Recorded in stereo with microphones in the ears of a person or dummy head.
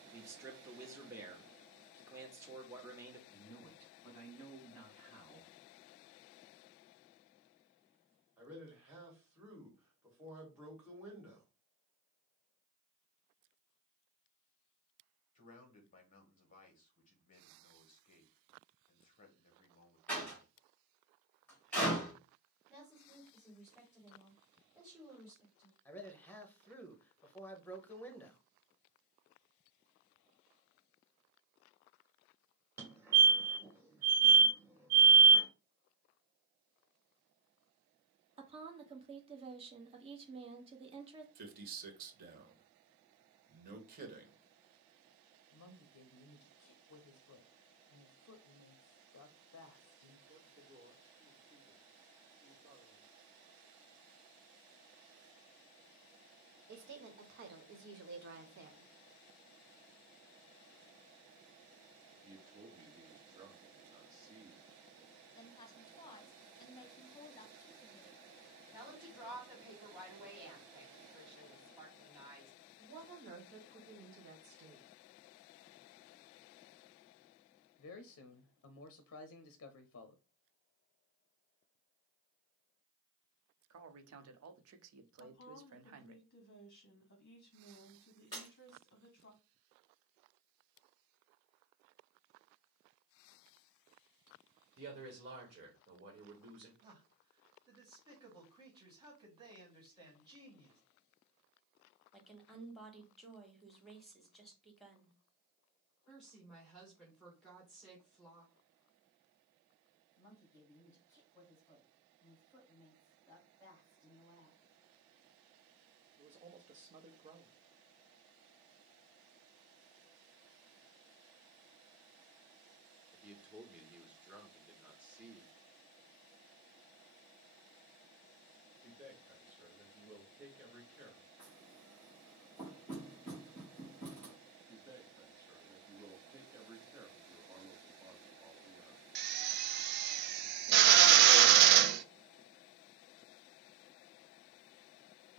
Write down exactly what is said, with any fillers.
We've stripped the wizard bare. He glanced toward what remained of... I know it, but I know not how. I read it half through before I broke the window. Surrounded by mountains of ice which admitted no escape and threatened every moment. Nelson's Smith is a respected mom, and she will respect him. I read it half through before I broke the window. Upon the complete devotion of each man to the interest... fifty-six down. No kidding. Mummy gave me a with his foot, and his foot remained stuck fast in the door. A statement of title is usually a dry affair. He had told me he was drunk and did not see. Then pass him twice and make him hold up to him. Tell him to draw off the paper right away, Anne. Thank you, Tricia, with sparkling eyes. What on earth had put him into that state? Very soon, a more surprising discovery followed. Carl recounted all the tricks he had played Upon to his friend Heinrich. Upon the devotion of each man to the interest of the truck. The other is larger than what he would lose in... Ah, the despicable creatures, how could they understand genius? Like an unbodied joy whose race has just begun. Mercy, my husband, for God's sake, fly. The monkey gave the image a kick with his foot, and his foot remained stuck fast in the lab. It was almost a smothered groan. If he had told me that he was drunk and did not see. We beg, kind sir, that you will take every care. We beg, kind sir, that you will take every care of your harmless deposit while we are.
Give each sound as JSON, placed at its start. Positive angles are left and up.
{"t": 0.1, "sound": "a man speaking", "side_deg": -20, "distance_m": 1.2}
{"t": 3.3, "sound": "a man speaking", "side_deg": 15, "distance_m": 2.5}
{"t": 8.4, "sound": "a man speaking", "side_deg": -5, "distance_m": 1.9}
{"t": 15.3, "sound": "a man speaking", "side_deg": 35, "distance_m": 0.9}
{"t": 20.1, "sound": "a door slam", "side_deg": 10, "distance_m": 2.5}
{"t": 22.7, "sound": "a woman speaking", "side_deg": 0, "distance_m": 3.0}
{"t": 25.9, "sound": "a man speaking", "side_deg": 5, "distance_m": 0.9}
{"t": 32.8, "sound": "a fire alarm", "side_deg": -20, "distance_m": 1.4}
{"t": 38.4, "sound": "a woman speaking", "side_deg": -35, "distance_m": 1.0}
{"t": 41.4, "sound": "a man speaking", "side_deg": -50, "distance_m": 1.3}
{"t": 45.5, "sound": "a woman speaking", "side_deg": 65, "distance_m": 0.6}
{"t": 50.3, "sound": "a man speaking", "side_deg": 25, "distance_m": 3.0}
{"t": 56.7, "sound": "a woman speaking", "side_deg": -50, "distance_m": 1.0}
{"t": 62.1, "sound": "a man speaking", "side_deg": -40, "distance_m": 1.1}
{"t": 65.3, "sound": "a woman speaking", "side_deg": 15, "distance_m": 1.0}
{"t": 68.7, "sound": "a woman speaking", "side_deg": 0, "distance_m": 3.0}
{"t": 72.8, "sound": "a woman speaking", "side_deg": -50, "distance_m": 1.1}
{"t": 77.8, "sound": "a man speaking", "side_deg": 70, "distance_m": 0.5}
{"t": 83.7, "sound": "a man speaking", "side_deg": -70, "distance_m": 0.7}
{"t": 85.2, "sound": "a woman speaking", "side_deg": 50, "distance_m": 0.9}
{"t": 88.3, "sound": "breaking glass", "side_deg": 20, "distance_m": 3.0}
{"t": 94.8, "sound": "a man speaking", "side_deg": -35, "distance_m": 1.1}
{"t": 96.8, "sound": "a man speaking", "side_deg": -20, "distance_m": 1.6}
{"t": 102.1, "sound": "a woman speaking", "side_deg": -5, "distance_m": 1.4}
{"t": 106.1, "sound": "a woman speaking", "side_deg": 5, "distance_m": 2.0}
{"t": 110.2, "sound": "a woman speaking", "side_deg": 20, "distance_m": 2.0}
{"t": 116.2, "sound": "a man speaking", "side_deg": -25, "distance_m": 0.7}
{"t": 123.1, "sound": "a man speaking", "side_deg": -10, "distance_m": 1.0}
{"t": 128.8, "sound": "a man speaking", "side_deg": -10, "distance_m": 1.0}
{"t": 131.4, "sound": "knocking", "side_deg": 10, "distance_m": 2.5}
{"t": 134.7, "sound": "a man speaking", "side_deg": -10, "distance_m": 1.0}
{"t": 139.2, "sound": "a drill", "side_deg": -60, "distance_m": 0.5}